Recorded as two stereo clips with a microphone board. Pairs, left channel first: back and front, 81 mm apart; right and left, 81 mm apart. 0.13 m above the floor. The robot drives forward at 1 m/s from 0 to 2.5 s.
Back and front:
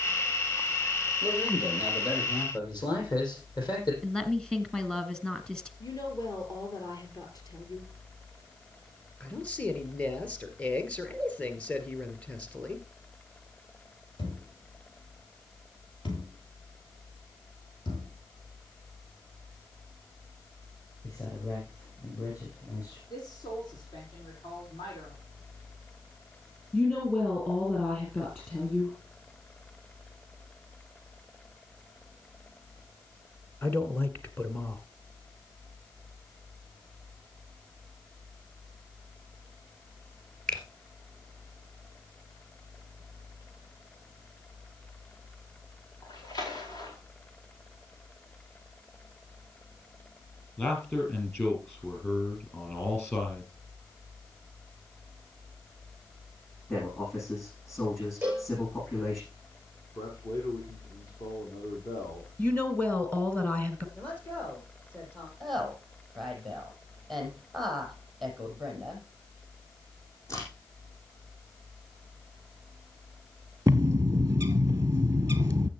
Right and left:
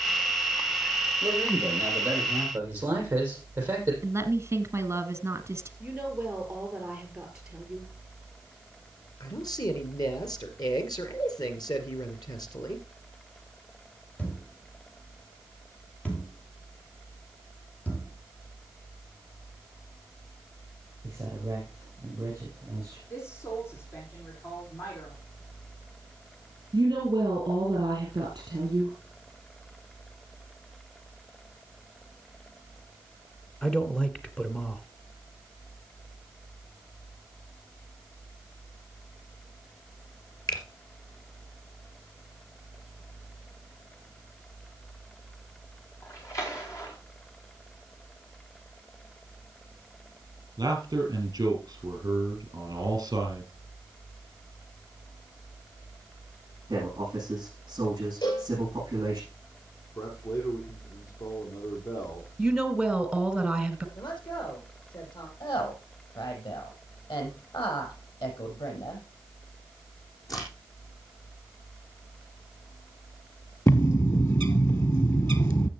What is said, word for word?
What rainbow? Now, the better half of his life has affected. And let me think my love is not just. You know well all that I have got to tell you. I don't see any nest or eggs or anything, said he rather testily. He sat erect and rigid and this soul-suspecting recalled my girl. You know well all that I have got to tell you. I don't like to put him off. Laughter and jokes were heard on all sides. There were officers, soldiers, civil population. Perhaps later we can install another bell. You know well all that I have got. Let's go, said Tom. Oh, cried Bell. And ah, echoed Brenda.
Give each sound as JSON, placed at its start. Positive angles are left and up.
{"t": 1.2, "sound": "a man speaking", "azimuth_deg": 145, "distance_m": 4.5}
{"t": 4.0, "sound": "a woman speaking", "azimuth_deg": 105, "distance_m": 1.2}
{"t": 5.8, "sound": "a woman speaking", "azimuth_deg": 165, "distance_m": 3.5}
{"t": 9.2, "sound": "a man speaking", "azimuth_deg": -110, "distance_m": 2.0}
{"t": 14.2, "sound": "a thud", "azimuth_deg": -165, "distance_m": 4.0}
{"t": 21.0, "sound": "a man speaking", "azimuth_deg": 140, "distance_m": 4.0}
{"t": 23.1, "sound": "a woman speaking", "azimuth_deg": -145, "distance_m": 6.0}
{"t": 26.7, "sound": "a woman speaking", "azimuth_deg": 120, "distance_m": 3.5}
{"t": 33.6, "sound": "a man speaking", "azimuth_deg": -155, "distance_m": 1.2}
{"t": 40.5, "sound": "a finger snap", "azimuth_deg": -100, "distance_m": 2.0}
{"t": 46.0, "sound": "a splash", "azimuth_deg": -140, "distance_m": 4.5}
{"t": 50.6, "sound": "a man speaking", "azimuth_deg": 120, "distance_m": 3.5}
{"t": 56.7, "sound": "a man speaking", "azimuth_deg": 125, "distance_m": 8.5}
{"t": 58.2, "sound": "a cowbell", "azimuth_deg": -70, "distance_m": 5.5}
{"t": 60.0, "sound": "a man speaking", "azimuth_deg": -135, "distance_m": 4.0}
{"t": 62.4, "sound": "a woman speaking", "azimuth_deg": 155, "distance_m": 1.4}
{"t": 64.0, "sound": "a man speaking", "azimuth_deg": -105, "distance_m": 4.0}
{"t": 65.4, "sound": "a woman speaking", "azimuth_deg": -90, "distance_m": 4.0}
{"t": 70.3, "sound": "a crack", "azimuth_deg": -130, "distance_m": 3.5}
{"t": 73.7, "sound": "a bird", "azimuth_deg": -50, "distance_m": 0.8}